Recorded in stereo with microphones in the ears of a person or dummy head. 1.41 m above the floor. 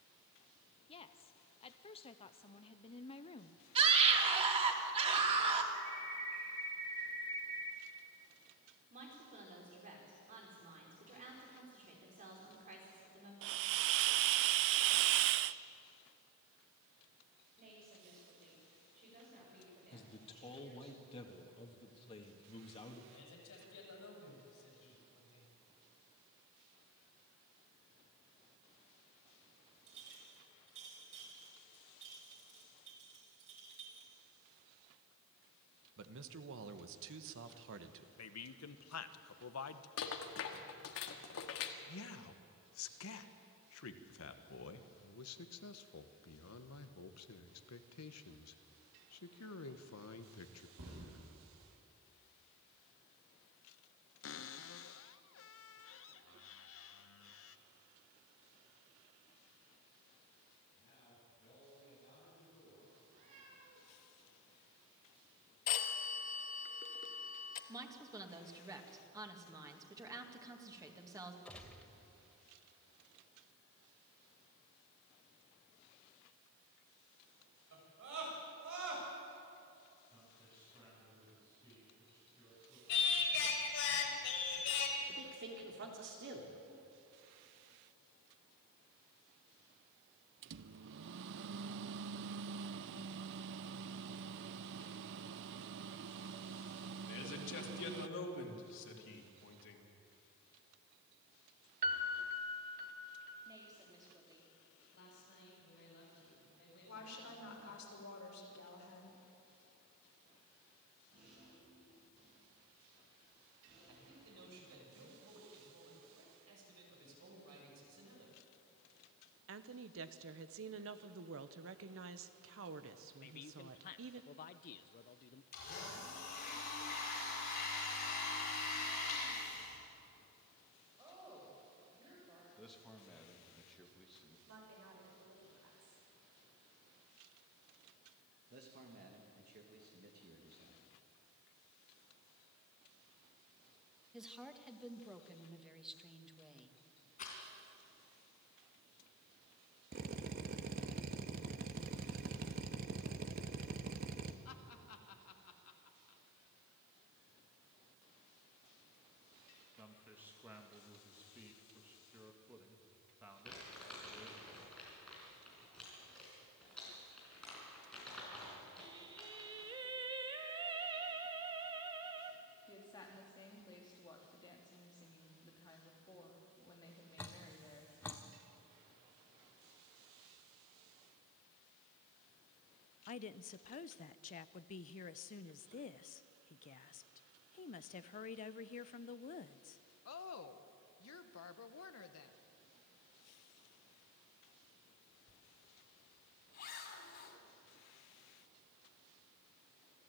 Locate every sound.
0.9 s a woman speaking: 30° left (ahead or behind), 0.7 m
3.8 s a scream: 30° right (ahead or behind), 3 m
5.7 s an alarm: 30° right (ahead or behind), 8 m
8.9 s a woman speaking: 35° right (ahead or behind), 4.5 m
13.4 s a hiss: 60° right (ahead or behind), 0.5 m
17.6 s a woman speaking: 40° right (ahead or behind), 7.5 m
19.9 s a man speaking: 30° left (ahead or behind), 1.8 m
23.1 s a man speaking: 85° left, 7 m
29.9 s a clink: 65° right (ahead or behind), 6.5 m
36.0 s a man speaking: 75° right (ahead or behind), 1.3 m
38.2 s a man speaking: 85° left, 1.1 m
40.0 s a rattle: 70° left (ahead or behind), 1.6 m
41.9 s a man speaking: 70° left (ahead or behind), 1.4 m
45.0 s a man speaking: 85° left, 1.3 m
50.8 s a thud: 70° right (ahead or behind), 9 m
54.2 s a cupboard door: 65° left (ahead or behind), 0.8 m
60.7 s a man speaking: 35° left (ahead or behind), 9.5 m
63.0 s a cat meowing: 80° right, 9.5 m
65.7 s a phone ringing: 45° left (ahead or behind), 1.3 m
67.7 s a woman speaking: 20° right (ahead or behind), 2 m
71.5 s a gunshot: 5° left (ahead or behind), 2 m
77.7 s a scream: 60° right (ahead or behind), 7.5 m
80.1 s a man speaking: 20° right (ahead or behind), 10 m
82.9 s singing: 55° left (ahead or behind), 2.5 m
85.1 s a man speaking: 55° right (ahead or behind), 3 m
90.4 s a microwave: 65° right (ahead or behind), 0.6 m
97.1 s a man speaking: 70° left (ahead or behind), 3 m
101.8 s a piano: 50° right (ahead or behind), 1.6 m
103.5 s a woman speaking: 15° right (ahead or behind), 3.5 m
104.9 s a woman speaking: 55° left (ahead or behind), 8.5 m
106.9 s a woman speaking: 80° left, 5.5 m
111.1 s a rattle: 50° right (ahead or behind), 9.5 m
113.9 s a man speaking: 90° right, 7 m
119.5 s a woman speaking: 65° right (ahead or behind), 1.1 m
123.2 s a man speaking: 45° left (ahead or behind), 0.6 m
125.5 s a blender: 50° left (ahead or behind), 5.5 m
131.0 s a woman speaking: 20° right (ahead or behind), 5.5 m
132.6 s a man speaking: 5° left (ahead or behind), 2.5 m
134.5 s a woman speaking: 75° right (ahead or behind), 7 m
138.5 s a man speaking: 45° right (ahead or behind), 2 m
144.1 s a woman speaking: 5° right (ahead or behind), 1.6 m
147.2 s a rattle: 40° left (ahead or behind), 4.5 m
149.9 s a drill: 45° right (ahead or behind), 1.0 m
154.4 s laughter: 85° left, 2.5 m
159.8 s a man speaking: 10° right (ahead or behind), 2.5 m
163.4 s crumpling: 5° left (ahead or behind), 5.5 m
168.8 s singing: 15° right (ahead or behind), 0.9 m
172.7 s a woman speaking: 20° left (ahead or behind), 3 m
177.2 s dripping: 15° left (ahead or behind), 1.2 m
183.1 s a woman speaking: 40° left (ahead or behind), 0.6 m
190.1 s a woman speaking: 85° left, 1.1 m
195.3 s a zipper: 55° left (ahead or behind), 3.5 m